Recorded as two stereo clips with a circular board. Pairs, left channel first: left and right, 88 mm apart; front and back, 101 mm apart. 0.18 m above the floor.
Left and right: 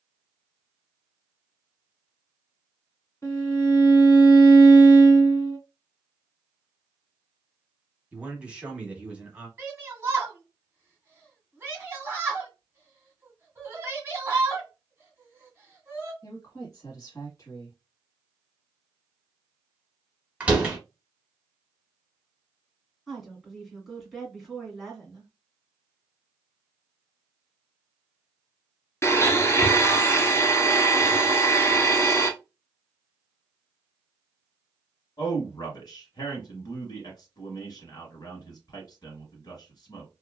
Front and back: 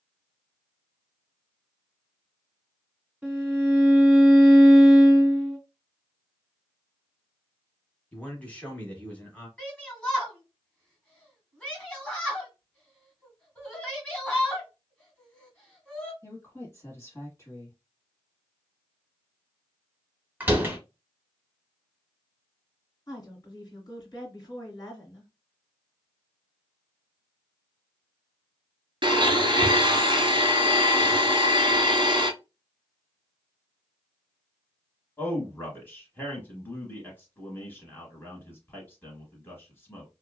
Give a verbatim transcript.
Leave me alone! Leave me alone! Leave me alone! They were quite satisfactory. I don't believe he'll go to bed before eleven. "Oh, rubbish!" Harrington blew the exclamation out around his pipe stem with a gush of smoke.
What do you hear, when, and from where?
3.2 s a violin: 105° left, 1.9 m
8.1 s a man speaking: 45° right, 1.0 m
9.6 s a shout: 70° right, 1.6 m
16.2 s a woman speaking: 55° left, 1.5 m
20.4 s a door slam: 140° right, 0.9 m
23.1 s a woman speaking: straight ahead, 1.9 m
29.0 s a blender: 145° left, 0.6 m
35.2 s a man speaking: 70° left, 1.5 m